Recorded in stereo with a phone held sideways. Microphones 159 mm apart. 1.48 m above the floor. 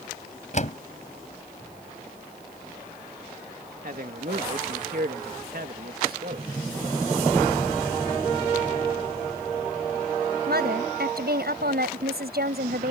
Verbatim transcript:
Having removed it and peered into the cavity of the throat. Mother, after being up all night with Missus Jones and her baby,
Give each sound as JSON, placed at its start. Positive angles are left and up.
{"t": 0.5, "sound": "a door slam", "side_deg": 50}
{"t": 3.8, "sound": "a man speaking", "side_deg": -70}
{"t": 10.5, "sound": "a woman speaking", "side_deg": -80}